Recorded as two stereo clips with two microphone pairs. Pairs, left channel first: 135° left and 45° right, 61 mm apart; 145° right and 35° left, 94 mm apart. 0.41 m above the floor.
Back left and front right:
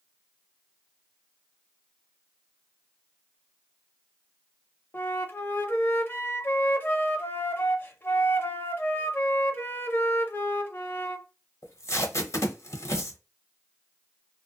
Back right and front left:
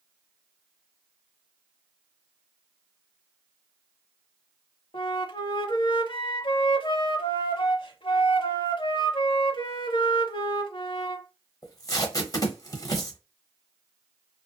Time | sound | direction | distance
4.9 | a flute | 170° right | 0.5 m
11.6 | tape being pulled | 165° left | 0.8 m